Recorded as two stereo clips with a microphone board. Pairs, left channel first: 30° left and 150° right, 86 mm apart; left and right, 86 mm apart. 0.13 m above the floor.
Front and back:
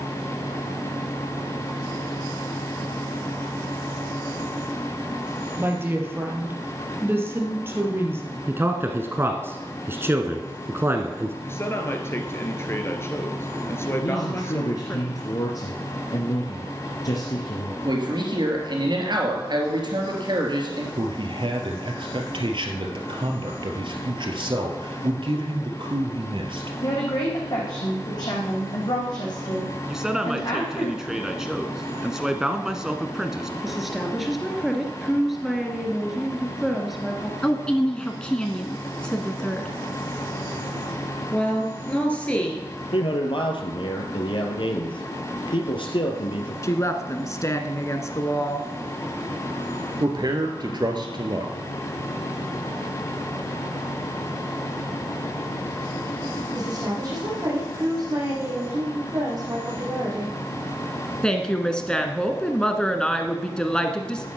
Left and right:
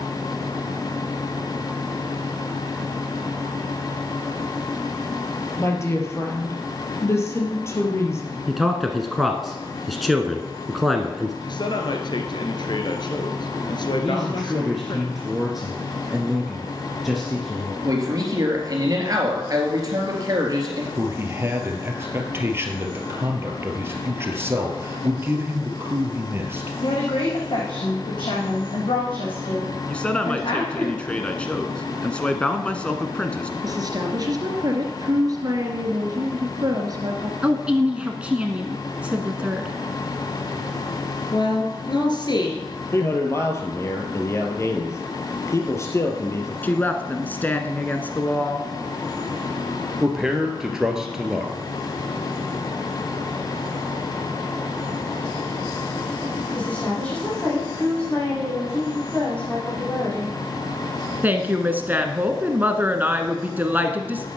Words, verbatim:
My dear friend, listen to reason. He talked of his crops, his children, the climate, and he said I might take to any trade I chose, and so I bound myself to turn towards him and leave him, just seeking. Wait for me here, and in an hour I will return with carriages and... For he had an expectation that the conduct of his future self would give him the clue he missed. He had a great affection for Cheltenham and Rochester. He said I might take to any trade I chose, and so I bound myself apprentice. This establishes my credit, proves my alienation, and confirms my... Oh, Annie, how can you? Said the third. Well, we'll see. three hundred miles from here in the Alleghenies. People still can be... She left them standing against the wall. Prepare to trust to luck. This establishes my credit, proves my identity, and confirms my popularity. Thank you, Miss Stanhope, and Mother and I would be delighted to...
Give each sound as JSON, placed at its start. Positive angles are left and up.
{"t": 5.6, "sound": "a woman speaking", "azimuth_deg": 145, "distance_m": 3.0}
{"t": 8.5, "sound": "a man speaking", "azimuth_deg": 180, "distance_m": 1.2}
{"t": 11.4, "sound": "a man speaking", "azimuth_deg": 85, "distance_m": 1.9}
{"t": 14.0, "sound": "a man speaking", "azimuth_deg": 0, "distance_m": 2.0}
{"t": 17.9, "sound": "a man speaking", "azimuth_deg": -130, "distance_m": 3.0}
{"t": 21.0, "sound": "a man speaking", "azimuth_deg": -150, "distance_m": 2.5}
{"t": 26.8, "sound": "a woman speaking", "azimuth_deg": 70, "distance_m": 7.5}
{"t": 29.9, "sound": "a man speaking", "azimuth_deg": 140, "distance_m": 1.0}
{"t": 33.6, "sound": "a woman speaking", "azimuth_deg": -65, "distance_m": 2.5}
{"t": 37.4, "sound": "a woman speaking", "azimuth_deg": -35, "distance_m": 1.1}
{"t": 41.3, "sound": "a woman speaking", "azimuth_deg": 105, "distance_m": 2.5}
{"t": 42.9, "sound": "a man speaking", "azimuth_deg": 35, "distance_m": 2.5}
{"t": 46.6, "sound": "a woman speaking", "azimuth_deg": 35, "distance_m": 1.2}
{"t": 50.0, "sound": "a man speaking", "azimuth_deg": -175, "distance_m": 2.0}
{"t": 56.5, "sound": "a woman speaking", "azimuth_deg": 165, "distance_m": 6.0}
{"t": 61.2, "sound": "a woman speaking", "azimuth_deg": -45, "distance_m": 1.3}